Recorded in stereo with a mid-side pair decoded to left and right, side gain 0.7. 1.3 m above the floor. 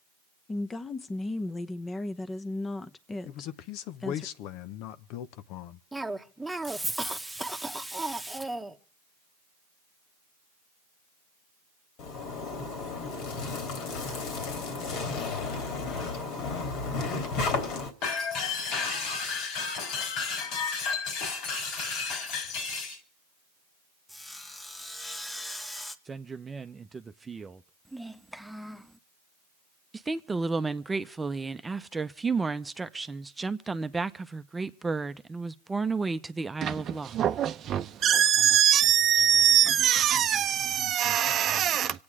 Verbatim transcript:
In God's name, Lady Mary, that is not it. It was a piece of Answer- wasteland not built upon. No, no. Send your men into the field. She thanked the little men gratefully, and after a few more instructions, jumped on the back of her great bird and was borne away to the Isle of Loch.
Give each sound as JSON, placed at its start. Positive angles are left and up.
{"t": 0.5, "sound": "a woman speaking", "azimuth_deg": 20, "distance_m": 1.0}
{"t": 3.2, "sound": "a man speaking", "azimuth_deg": 65, "distance_m": 0.9}
{"t": 5.9, "sound": "a cough", "azimuth_deg": -5, "distance_m": 1.4}
{"t": 12.0, "sound": "a zipper", "azimuth_deg": 65, "distance_m": 3.0}
{"t": 18.0, "sound": "breaking glass", "azimuth_deg": 60, "distance_m": 3.0}
{"t": 24.1, "sound": "sawing", "azimuth_deg": 10, "distance_m": 1.1}
{"t": 26.1, "sound": "a man speaking", "azimuth_deg": -20, "distance_m": 0.7}
{"t": 27.9, "sound": "a child speaking", "azimuth_deg": 0, "distance_m": 1.2}
{"t": 29.9, "sound": "a woman speaking", "azimuth_deg": -15, "distance_m": 0.8}
{"t": 36.6, "sound": "a squeak", "azimuth_deg": -40, "distance_m": 0.7}